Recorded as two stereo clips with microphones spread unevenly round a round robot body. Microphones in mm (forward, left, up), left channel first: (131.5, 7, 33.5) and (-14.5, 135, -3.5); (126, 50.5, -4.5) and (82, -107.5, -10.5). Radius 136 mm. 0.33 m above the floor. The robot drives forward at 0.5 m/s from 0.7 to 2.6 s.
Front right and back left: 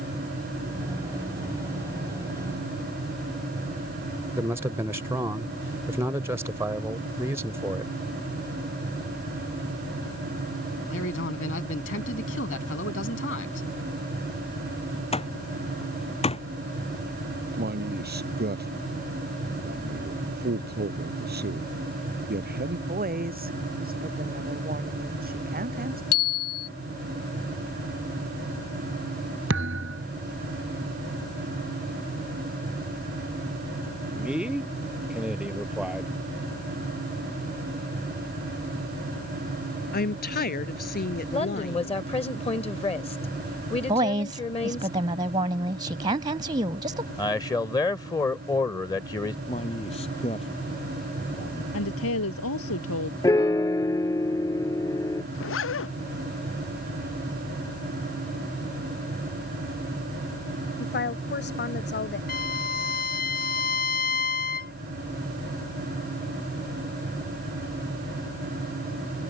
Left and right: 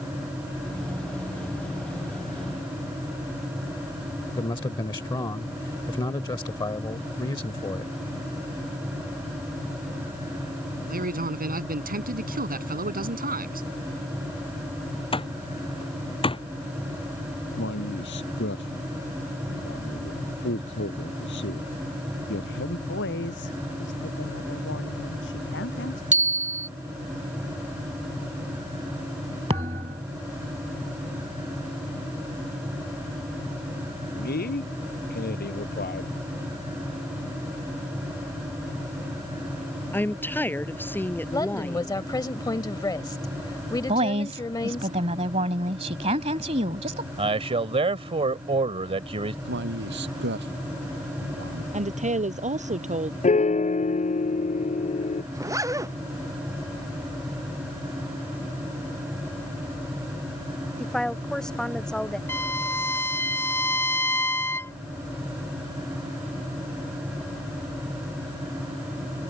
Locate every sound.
4.4 s a man speaking: 110° left
10.9 s a man speaking: 85° right
15.1 s an alarm clock: 15° left
17.5 s a man speaking: 105° left
22.9 s a woman speaking: 100° left
26.1 s a bicycle bell: 65° right
29.5 s a thud: 175° right
34.1 s a man speaking: 55° left
39.9 s a woman speaking: 5° right
41.3 s a woman speaking: 20° left
43.9 s a woman speaking: 160° right
47.2 s a man speaking: 120° right
49.5 s a man speaking: 110° right
51.7 s a woman speaking: 60° right
53.2 s a piano: 30° left
55.3 s a zipper: 35° right
60.8 s a woman speaking: 10° right
62.3 s a violin: straight ahead